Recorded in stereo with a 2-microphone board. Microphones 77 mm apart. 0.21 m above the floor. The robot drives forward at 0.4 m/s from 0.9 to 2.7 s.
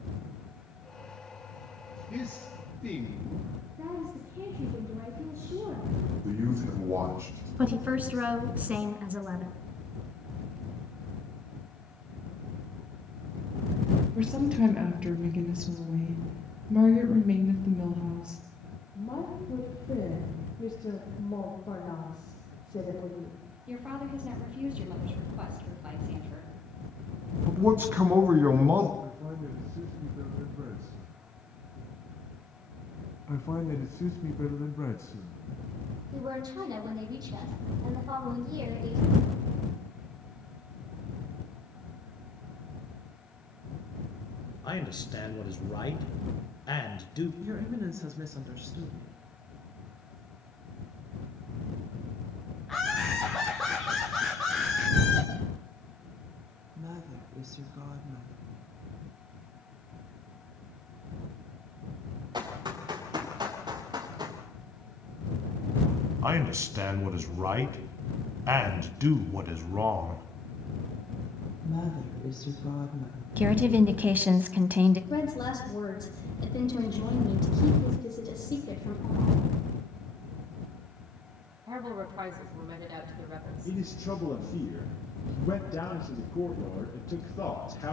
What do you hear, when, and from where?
2.1 s a man speaking: 5° left (ahead or behind), 4.5 m
3.8 s a woman speaking: 40° right (ahead or behind), 4 m
6.2 s a man speaking: 40° right (ahead or behind), 8.5 m
7.6 s a woman speaking: 20° right (ahead or behind), 3 m
14.2 s a woman speaking: 15° right (ahead or behind), 5 m
18.9 s a woman speaking: 70° left (ahead or behind), 7.5 m
23.7 s a woman speaking: 15° right (ahead or behind), 7 m
27.5 s a man speaking: 30° right (ahead or behind), 2 m
29.0 s a man speaking: 45° right (ahead or behind), 3 m
33.3 s a man speaking: 40° left (ahead or behind), 1.4 m
36.1 s a woman speaking: 65° right (ahead or behind), 7.5 m
44.6 s a man speaking: 70° left (ahead or behind), 2.5 m
47.4 s a woman speaking: 40° right (ahead or behind), 3 m
52.7 s laughter: 5° left (ahead or behind), 2.5 m
56.8 s a woman speaking: 45° right (ahead or behind), 2 m
62.3 s running footsteps: 85° right, 7 m; by 64.4 s 65° right (ahead or behind), 5 m
66.2 s a man speaking: 40° right (ahead or behind), 2 m
71.6 s a woman speaking: 75° left (ahead or behind), 7.5 m
73.4 s a woman speaking: 25° right (ahead or behind), 1.1 m
75.1 s a woman speaking: 65° left (ahead or behind), 8.5 m
81.7 s a woman speaking: 70° right (ahead or behind), 6.5 m
83.7 s a man speaking: 55° left (ahead or behind), 3 m